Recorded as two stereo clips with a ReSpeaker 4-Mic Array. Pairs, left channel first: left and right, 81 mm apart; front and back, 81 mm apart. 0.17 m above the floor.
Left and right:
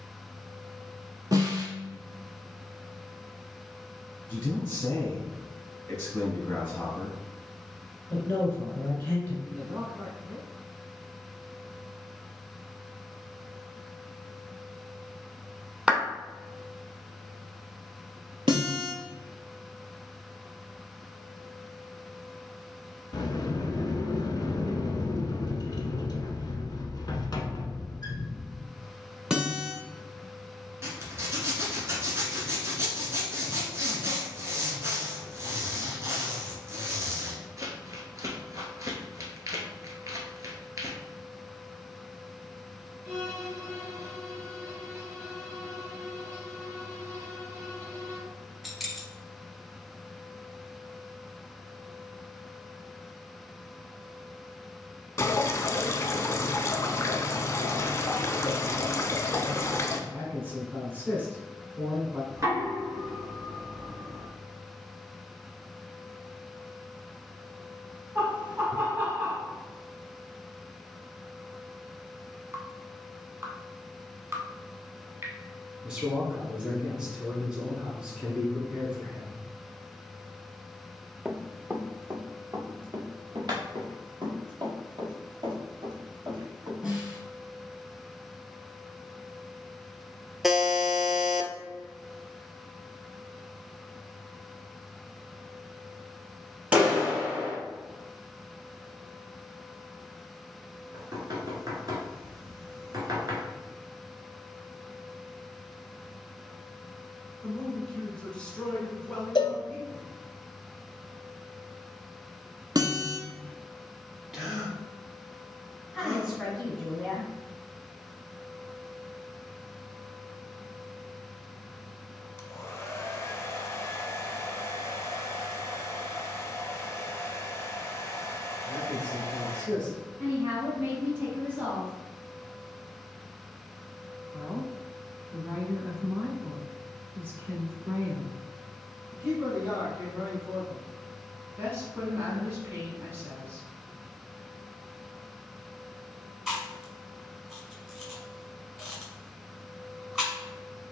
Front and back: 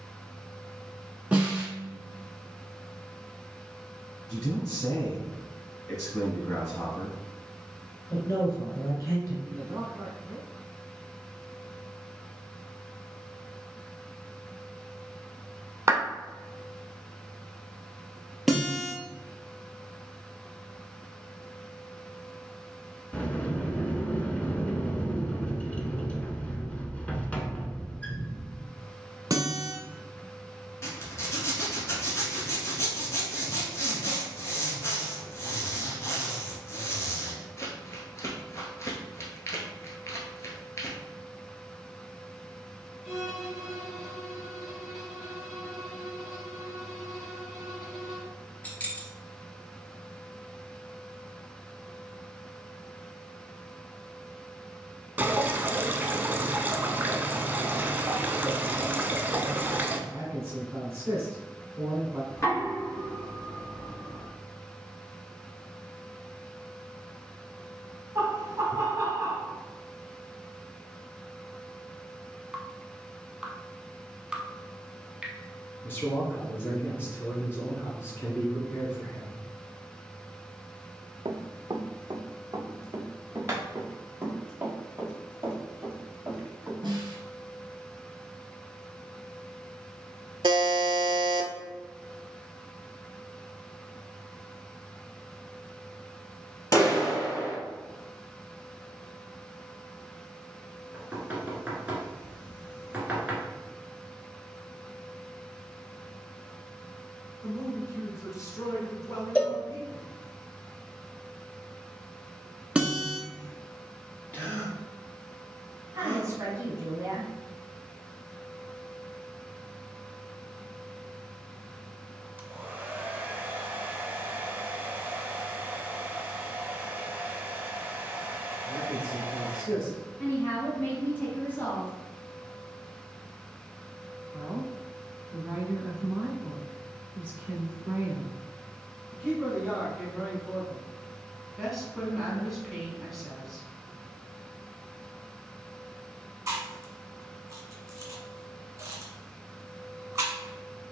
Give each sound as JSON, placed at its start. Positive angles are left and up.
{"t": 1.3, "sound": "a snare drum", "azimuth_deg": -110, "distance_m": 1.3}
{"t": 4.3, "sound": "a man speaking", "azimuth_deg": 30, "distance_m": 1.7}
{"t": 8.1, "sound": "a man speaking", "azimuth_deg": 30, "distance_m": 1.8}
{"t": 9.4, "sound": "a man speaking", "azimuth_deg": -130, "distance_m": 1.5}
{"t": 15.9, "sound": "a clap", "azimuth_deg": -160, "distance_m": 1.0}
{"t": 18.5, "sound": "a guitar", "azimuth_deg": -90, "distance_m": 1.2}
{"t": 23.1, "sound": "a sliding door", "azimuth_deg": 70, "distance_m": 0.6}
{"t": 29.3, "sound": "a guitar", "azimuth_deg": -165, "distance_m": 0.8}
{"t": 30.8, "sound": "a zipper", "azimuth_deg": -45, "distance_m": 1.3}
{"t": 37.6, "sound": "crumpling", "azimuth_deg": -50, "distance_m": 1.1}
{"t": 43.0, "sound": "a violin", "azimuth_deg": -90, "distance_m": 1.4}
{"t": 48.6, "sound": "keys jangling", "azimuth_deg": 0, "distance_m": 0.7}
{"t": 55.2, "sound": "dripping", "azimuth_deg": 125, "distance_m": 0.5}
{"t": 60.1, "sound": "a man speaking", "azimuth_deg": -135, "distance_m": 1.5}
{"t": 62.3, "sound": "knocking", "azimuth_deg": -45, "distance_m": 1.5}
{"t": 68.2, "sound": "laughter", "azimuth_deg": -140, "distance_m": 1.6}
{"t": 72.5, "sound": "dripping", "azimuth_deg": -105, "distance_m": 0.7}
{"t": 75.8, "sound": "a man speaking", "azimuth_deg": -25, "distance_m": 1.8}
{"t": 81.2, "sound": "running footsteps", "azimuth_deg": -170, "distance_m": 0.6}
{"t": 86.8, "sound": "a snare drum", "azimuth_deg": -165, "distance_m": 1.8}
{"t": 90.4, "sound": "a buzzer", "azimuth_deg": 180, "distance_m": 0.5}
{"t": 96.7, "sound": "a clap", "azimuth_deg": -25, "distance_m": 1.7}
{"t": 100.9, "sound": "knocking", "azimuth_deg": -115, "distance_m": 1.3}
{"t": 107.4, "sound": "a man speaking", "azimuth_deg": 20, "distance_m": 1.5}
{"t": 109.3, "sound": "a cowbell", "azimuth_deg": 75, "distance_m": 0.7}
{"t": 112.8, "sound": "a guitar", "azimuth_deg": -105, "distance_m": 0.9}
{"t": 114.3, "sound": "a gasp", "azimuth_deg": -10, "distance_m": 1.3}
{"t": 115.9, "sound": "a woman speaking", "azimuth_deg": -165, "distance_m": 1.8}
{"t": 122.4, "sound": "a hair dryer", "azimuth_deg": 125, "distance_m": 0.8}
{"t": 128.7, "sound": "a man speaking", "azimuth_deg": 20, "distance_m": 1.5}
{"t": 130.2, "sound": "a woman speaking", "azimuth_deg": -45, "distance_m": 1.4}
{"t": 134.3, "sound": "a woman speaking", "azimuth_deg": -130, "distance_m": 1.2}
{"t": 139.1, "sound": "a man speaking", "azimuth_deg": -75, "distance_m": 1.4}
{"t": 141.6, "sound": "a woman speaking", "azimuth_deg": -85, "distance_m": 1.1}
{"t": 146.5, "sound": "chewing", "azimuth_deg": 180, "distance_m": 1.4}